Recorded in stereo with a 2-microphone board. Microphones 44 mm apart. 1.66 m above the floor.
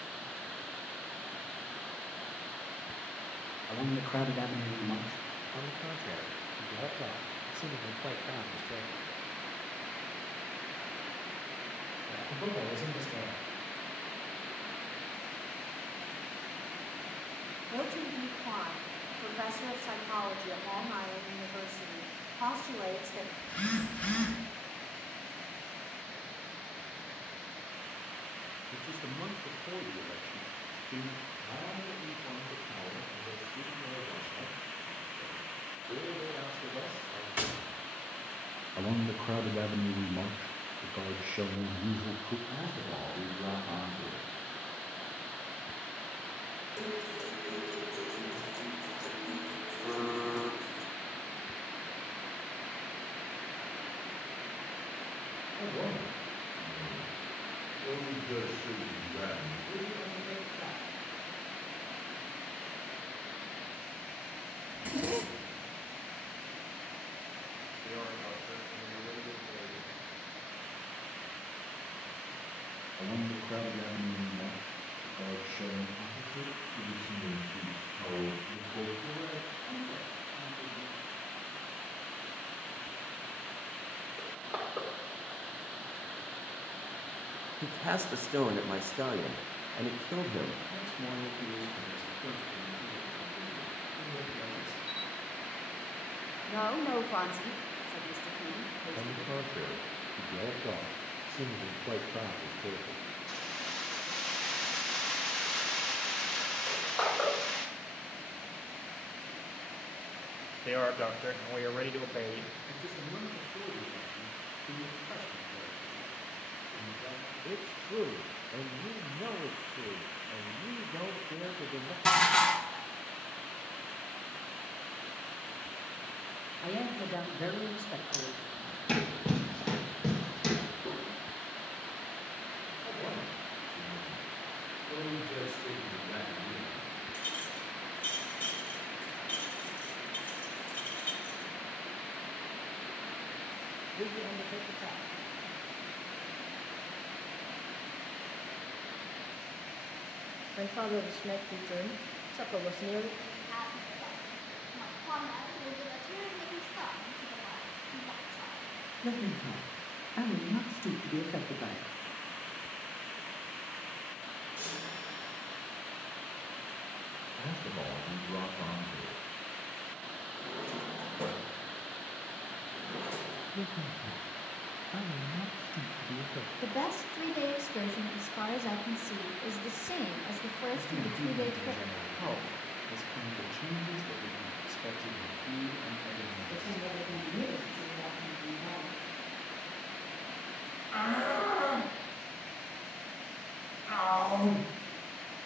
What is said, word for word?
Along the crowded avenue you march. On the contrary, he walked off, seemingly quite proud of his treasure. Football isn't just a... Milton B. Klein, professor of psychology at Long Island University, postulates that which is the month before the election, to not only inform the power of the exclusionary Russia, but all the out the rest of... Along the crowded avenue we march, the guards showing unusual proof. Last of all, we drop onto it. Oh boy, he murmured. Don't just sit and threaten. Where's he going to take the shot? They are, Doctor, and they are ready to obey you. Along the crowded avenue we march, the guards showing Officer, listener seeks power. Report correct. Oh yes, answered the... He cast a stone at my stallion, and it killed him. The next morning he was put as the first to return to the vineyard. He looked restless. No, no, Francie, said Mister King hastily. On the contrary, he galloped off, seemingly quite proud of his trophy. They are, Doctor, and we are ready to obey you. It was just a month before the election the impression vote was left. And yet... It's true, and you know it's true, and you don't dare to deny... I am, Madame, very respectfully. Oh boy, she murmured. Don't just sit and threaten either. Who's going to take the shot? When Father De Smet returned, supper was nearly... If you haven't heard, I think my comrades will give a turn of his thumb to the market. That's all. Let them talk. I will not stoop to be affected by it. Last of all, we drop onto it. Let them talk. I will not stoop to be affected. The best three-day excursion, as far as I can see, is the same as the first of the two-day trip. General health has come for changes that would be expected in food and other matters. It's another ten years since you were out in Green Valley. Ah! Ow!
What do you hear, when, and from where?
3.7 s a man speaking: 75° left (ahead or behind), 1.1 m; by 5.2 s 5° right (ahead or behind), 1.3 m
5.5 s a man speaking: 25° right (ahead or behind), 0.6 m
12.1 s a man speaking: 25° right (ahead or behind), 3 m
17.7 s a woman speaking: 85° right, 1.1 m
23.4 s a phone buzzing: 40° left (ahead or behind), 1.2 m
28.7 s a man speaking: 50° right (ahead or behind), 0.7 m
31.4 s a man speaking: 65° right (ahead or behind), 1.6 m
37.4 s tapping: 50° right (ahead or behind), 1.8 m
38.8 s a man speaking: 35° right (ahead or behind), 0.5 m
42.5 s a man speaking: 65° right (ahead or behind), 1.4 m
46.8 s a guitar: 15° right (ahead or behind), 1.7 m
49.8 s typing on a keyboard: 15° right (ahead or behind), 2 m
55.6 s a man speaking: 10° left (ahead or behind), 2.5 m
59.7 s a man speaking: 5° right (ahead or behind), 2.5 m
64.7 s a zipper: 40° right (ahead or behind), 0.6 m
67.8 s a man speaking: 70° right (ahead or behind), 2 m
73.0 s a man speaking: 40° right (ahead or behind), 1.1 m
76.0 s a man speaking: 40° right (ahead or behind), 4.5 m
79.0 s a man speaking: 40° left (ahead or behind), 2.5 m
84.2 s crushing: 50° right (ahead or behind), 2.5 m
87.6 s a man speaking: 55° right (ahead or behind), 0.7 m
90.7 s a man speaking: 20° right (ahead or behind), 4.5 m
94.9 s a camera shutter: 20° right (ahead or behind), 0.8 m
96.5 s a woman speaking: 60° left (ahead or behind), 0.8 m
99.0 s a man speaking: 60° right (ahead or behind), 0.6 m
103.3 s keys jangling: 10° left (ahead or behind), 1.8 m
106.7 s crushing: 35° left (ahead or behind), 5 m
110.7 s a man speaking: 15° left (ahead or behind), 0.7 m
112.7 s a man speaking: 10° left (ahead or behind), 1.5 m
117.4 s a man speaking: 35° right (ahead or behind), 0.6 m
122.0 s dishes clattering: 20° left (ahead or behind), 0.8 m
126.6 s a man speaking: 30° left (ahead or behind), 0.8 m
128.1 s footsteps: 20° left (ahead or behind), 1.7 m; by 130.7 s 10° left (ahead or behind), 3.5 m
130.8 s dishes clattering: 30° left (ahead or behind), 2.5 m
132.8 s a man speaking: 30° left (ahead or behind), 4 m
137.1 s a clink: 50° left (ahead or behind), 1.4 m
143.9 s a man speaking: centre (ahead or behind), 0.7 m
150.6 s a woman speaking: 15° right (ahead or behind), 0.6 m
153.2 s a woman speaking: 5° left (ahead or behind), 1.7 m
159.0 s a man speaking: 65° left (ahead or behind), 0.9 m
164.6 s a chime: 45° right (ahead or behind), 4 m
167.3 s a man speaking: 65° left (ahead or behind), 1.1 m
170.3 s a drawer: 70° right (ahead or behind), 4 m
173.5 s a man speaking: 40° left (ahead or behind), 0.6 m
176.6 s a woman speaking: 75° left (ahead or behind), 0.7 m
180.7 s a man speaking: 15° right (ahead or behind), 1.1 m
186.5 s a woman speaking: 60° left (ahead or behind), 2 m
190.9 s a shout: 55° left (ahead or behind), 2.5 m